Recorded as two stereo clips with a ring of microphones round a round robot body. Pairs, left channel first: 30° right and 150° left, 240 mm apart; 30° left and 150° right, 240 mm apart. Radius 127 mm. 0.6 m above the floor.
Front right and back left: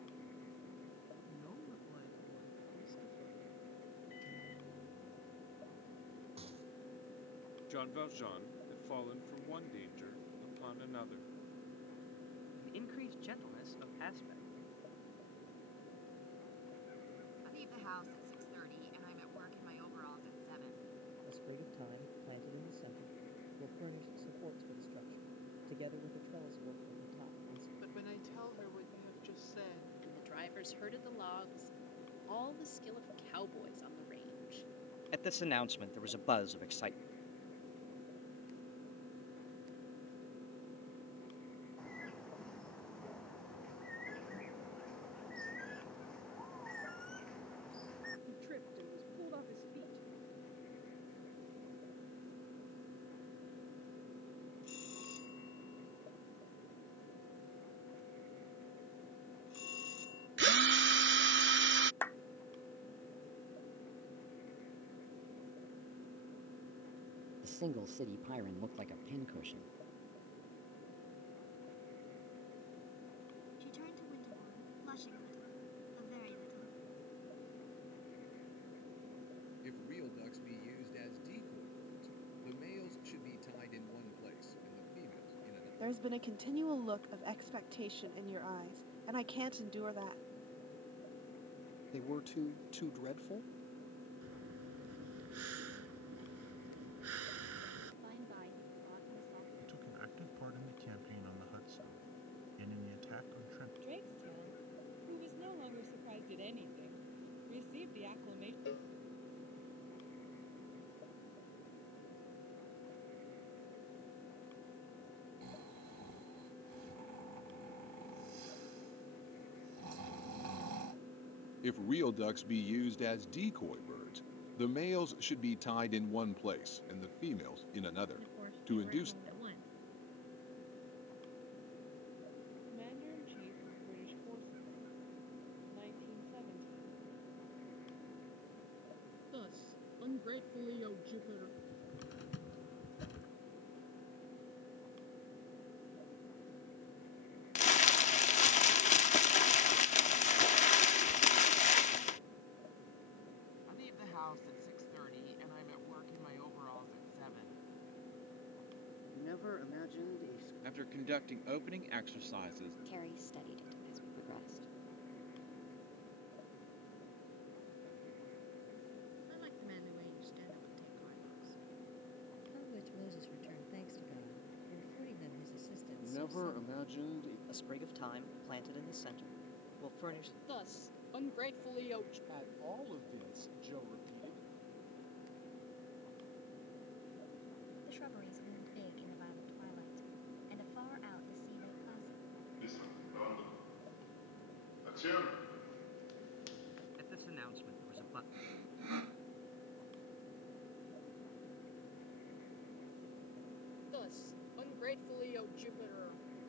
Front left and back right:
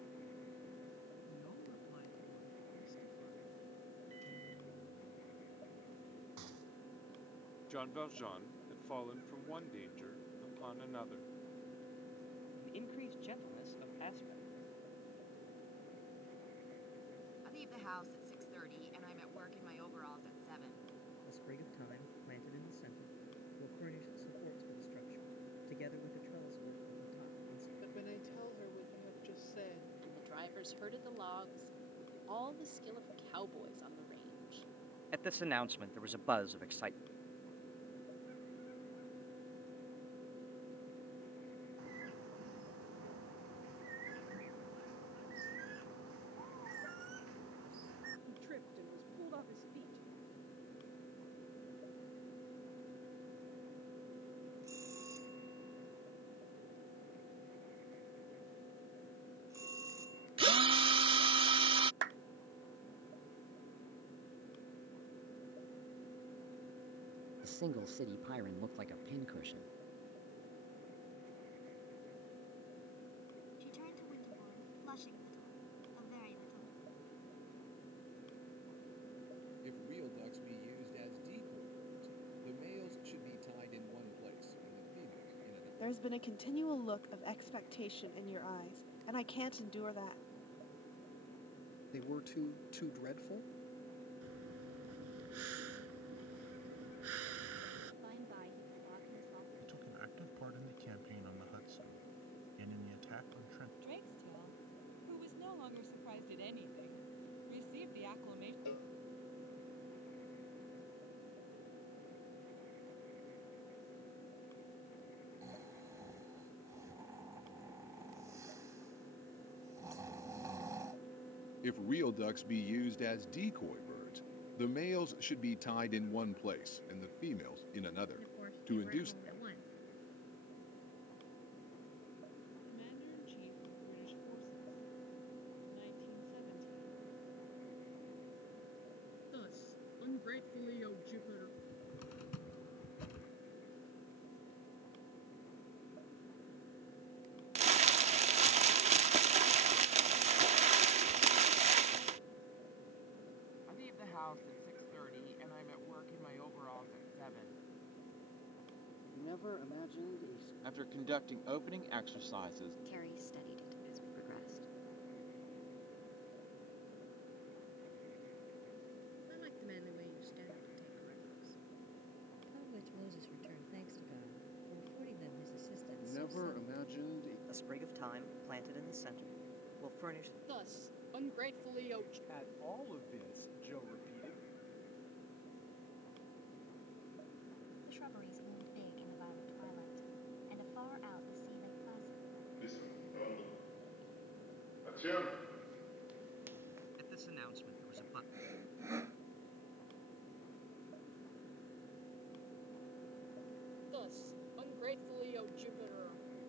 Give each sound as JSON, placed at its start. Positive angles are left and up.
{"t": 1.3, "sound": "a woman speaking", "azimuth_deg": 55}
{"t": 4.1, "sound": "a microwave", "azimuth_deg": -90}
{"t": 6.4, "sound": "a rattle", "azimuth_deg": -145}
{"t": 7.7, "sound": "a man speaking", "azimuth_deg": -55}
{"t": 12.6, "sound": "a man speaking", "azimuth_deg": -30}
{"t": 17.4, "sound": "a woman speaking", "azimuth_deg": 120}
{"t": 21.3, "sound": "a man speaking", "azimuth_deg": 80}
{"t": 27.8, "sound": "a woman speaking", "azimuth_deg": -25}
{"t": 30.0, "sound": "a woman speaking", "azimuth_deg": -80}
{"t": 35.1, "sound": "a man speaking", "azimuth_deg": -70}
{"t": 41.8, "sound": "a bird", "azimuth_deg": -115}
{"t": 48.3, "sound": "a woman speaking", "azimuth_deg": -175}
{"t": 54.6, "sound": "a bell", "azimuth_deg": -70}
{"t": 60.4, "sound": "a drill", "azimuth_deg": 150}
{"t": 62.0, "sound": "a clap", "azimuth_deg": -110}
{"t": 67.4, "sound": "a man speaking", "azimuth_deg": -160}
{"t": 73.6, "sound": "a woman speaking", "azimuth_deg": 15}
{"t": 79.6, "sound": "a man speaking", "azimuth_deg": -85}
{"t": 85.8, "sound": "a woman speaking", "azimuth_deg": 90}
{"t": 91.9, "sound": "a man speaking", "azimuth_deg": 20}
{"t": 94.2, "sound": "breathing", "azimuth_deg": 180}
{"t": 98.0, "sound": "a woman speaking", "azimuth_deg": 180}
{"t": 99.6, "sound": "a man speaking", "azimuth_deg": 180}
{"t": 103.8, "sound": "a woman speaking", "azimuth_deg": -145}
{"t": 108.7, "sound": "a cowbell", "azimuth_deg": 15}
{"t": 115.4, "sound": "snoring", "azimuth_deg": 130}
{"t": 121.6, "sound": "a man speaking", "azimuth_deg": 10}
{"t": 128.2, "sound": "a woman speaking", "azimuth_deg": 85}
{"t": 132.7, "sound": "a woman speaking", "azimuth_deg": 65}
{"t": 139.3, "sound": "a woman speaking", "azimuth_deg": 80}
{"t": 141.6, "sound": "a cupboard door", "azimuth_deg": 15}
{"t": 147.6, "sound": "crumpling", "azimuth_deg": -90}
{"t": 153.7, "sound": "a woman speaking", "azimuth_deg": -55}
{"t": 159.1, "sound": "a man speaking", "azimuth_deg": -35}
{"t": 160.6, "sound": "a woman speaking", "azimuth_deg": 150}
{"t": 162.8, "sound": "a woman speaking", "azimuth_deg": 35}
{"t": 169.3, "sound": "a woman speaking", "azimuth_deg": 155}
{"t": 172.4, "sound": "a woman speaking", "azimuth_deg": -90}
{"t": 176.0, "sound": "a man speaking", "azimuth_deg": 15}
{"t": 177.5, "sound": "a man speaking", "azimuth_deg": -80}
{"t": 180.5, "sound": "a woman speaking", "azimuth_deg": -95}
{"t": 182.3, "sound": "a man speaking", "azimuth_deg": 105}
{"t": 187.9, "sound": "a woman speaking", "azimuth_deg": 15}
{"t": 192.6, "sound": "running footsteps", "azimuth_deg": -15}
{"t": 197.0, "sound": "a man speaking", "azimuth_deg": -125}
{"t": 198.3, "sound": "sawing", "azimuth_deg": 130}
{"t": 203.9, "sound": "a woman speaking", "azimuth_deg": -85}